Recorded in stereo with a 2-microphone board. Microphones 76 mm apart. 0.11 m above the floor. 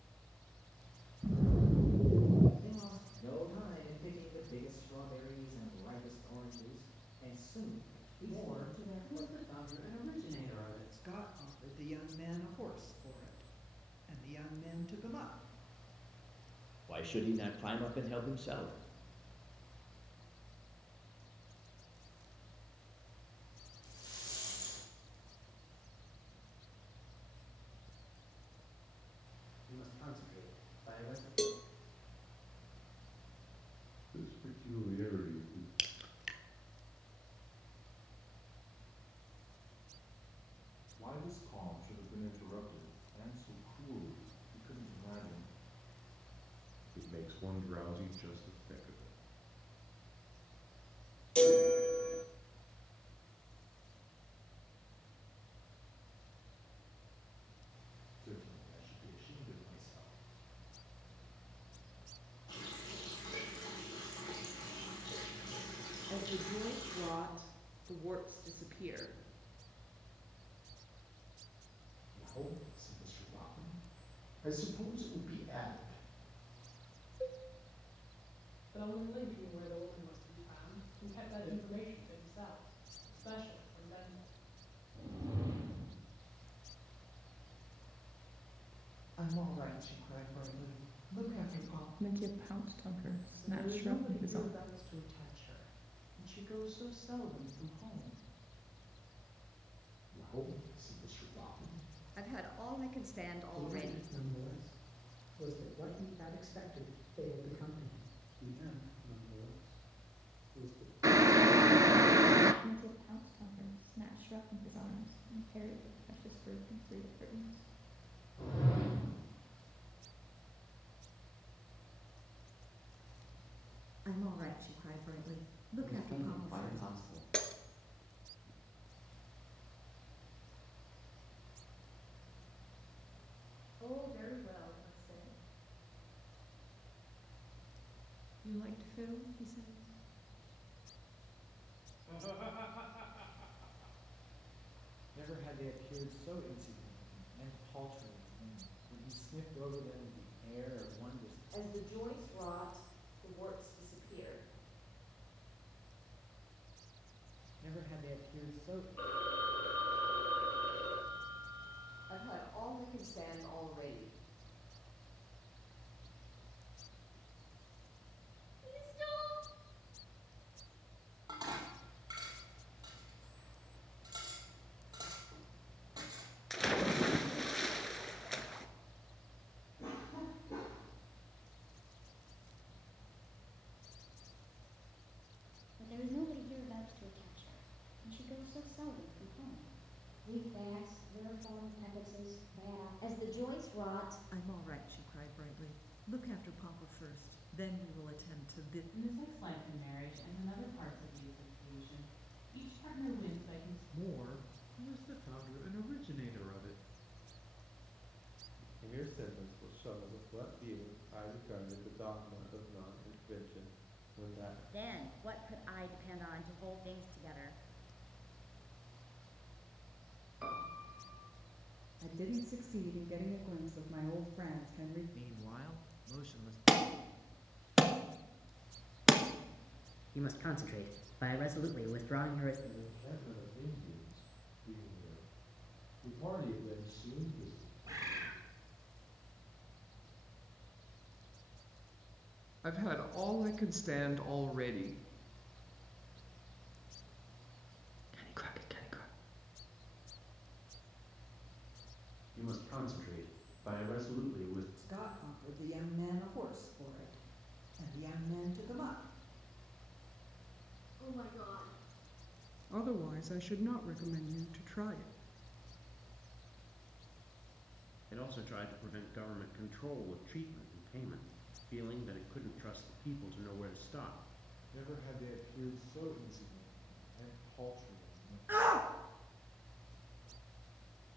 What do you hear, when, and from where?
1.2 s a splash: 25° right (ahead or behind), 0.5 m
2.6 s a man speaking: 70° left (ahead or behind), 7 m
8.3 s a woman speaking: 50° left (ahead or behind), 5 m
10.9 s a woman speaking: centre (ahead or behind), 2.5 m
16.9 s a man speaking: 5° left (ahead or behind), 2.5 m
23.8 s a rattle: 65° left (ahead or behind), 4.5 m
29.7 s a man speaking: 70° left (ahead or behind), 6 m
31.4 s a cowbell: 5° left (ahead or behind), 0.5 m
34.1 s a man speaking: 40° left (ahead or behind), 4 m
35.8 s a crack: 10° right (ahead or behind), 0.7 m
41.0 s a man speaking: 45° left (ahead or behind), 4 m
47.0 s a man speaking: 30° right (ahead or behind), 1.7 m
51.4 s a chime: 15° left (ahead or behind), 0.8 m
58.2 s a man speaking: 10° left (ahead or behind), 7 m
62.5 s a running tap: 65° left (ahead or behind), 4.5 m
66.1 s a woman speaking: 20° right (ahead or behind), 2.0 m
72.2 s a man speaking: 15° left (ahead or behind), 6.5 m
77.2 s a cowbell: 10° left (ahead or behind), 6 m
78.7 s a woman speaking: 60° left (ahead or behind), 5 m
85.0 s a whoosh: 50° right (ahead or behind), 2.5 m
89.2 s a woman speaking: 65° left (ahead or behind), 6 m
92.0 s a woman speaking: 25° right (ahead or behind), 1.5 m
93.4 s a woman speaking: 10° right (ahead or behind), 4 m
100.1 s a man speaking: 10° left (ahead or behind), 6.5 m
102.2 s a woman speaking: 10° right (ahead or behind), 1.5 m
103.5 s a man speaking: centre (ahead or behind), 6.5 m
108.4 s a man speaking: 50° right (ahead or behind), 5 m
111.0 s boiling: 50° right (ahead or behind), 0.6 m
112.6 s a woman speaking: 20° right (ahead or behind), 2.5 m
118.4 s a whoosh: 75° left (ahead or behind), 5.5 m
124.0 s a woman speaking: 35° right (ahead or behind), 1.6 m
125.8 s a man speaking: 15° left (ahead or behind), 4 m
127.3 s breaking glass: 10° left (ahead or behind), 0.9 m
133.8 s a woman speaking: 30° left (ahead or behind), 6 m
138.4 s a woman speaking: centre (ahead or behind), 1.8 m
142.1 s laughter: 10° left (ahead or behind), 6.5 m
145.2 s a man speaking: 10° right (ahead or behind), 3.5 m
151.5 s a woman speaking: 75° left (ahead or behind), 6.5 m
157.6 s a man speaking: 40° right (ahead or behind), 2 m
159.0 s a phone ringing: 30° left (ahead or behind), 2.5 m
162.1 s a woman speaking: 45° left (ahead or behind), 3.5 m
168.6 s crying: centre (ahead or behind), 2.0 m
171.3 s dishes clattering: 65° right (ahead or behind), 2.5 m
176.5 s a splash: 5° left (ahead or behind), 1.0 m
179.8 s a cough: 35° left (ahead or behind), 3.5 m
185.8 s a woman speaking: 20° right (ahead or behind), 3 m
190.2 s a woman speaking: 60° right (ahead or behind), 4 m
193.0 s a woman speaking: 55° left (ahead or behind), 2.5 m
194.3 s a woman speaking: 30° left (ahead or behind), 1.3 m
198.9 s a woman speaking: 75° left (ahead or behind), 7.5 m
203.9 s a woman speaking: 5° left (ahead or behind), 1.2 m
208.8 s a man speaking: 25° right (ahead or behind), 2 m
214.7 s a woman speaking: 25° right (ahead or behind), 1.4 m
220.4 s a piano: 15° right (ahead or behind), 2.5 m
222.0 s a woman speaking: 45° right (ahead or behind), 1.5 m
225.1 s a man speaking: 10° left (ahead or behind), 1.1 m
226.7 s an alarm: 5° right (ahead or behind), 1.0 m
230.2 s a man speaking: 35° left (ahead or behind), 1.5 m
232.6 s a man speaking: 55° left (ahead or behind), 4 m
237.9 s a bird: 50° right (ahead or behind), 2.5 m
242.6 s a woman speaking: 5° right (ahead or behind), 1.2 m
248.1 s whispering: centre (ahead or behind), 1.2 m
252.4 s a man speaking: 5° left (ahead or behind), 4.5 m
254.8 s a woman speaking: 50° right (ahead or behind), 3 m
261.0 s a woman speaking: 60° left (ahead or behind), 5 m
262.7 s a woman speaking: centre (ahead or behind), 1.2 m
268.1 s a man speaking: 20° left (ahead or behind), 1.4 m
274.7 s a man speaking: 55° left (ahead or behind), 2.5 m
278.5 s a shout: 25° right (ahead or behind), 1.3 m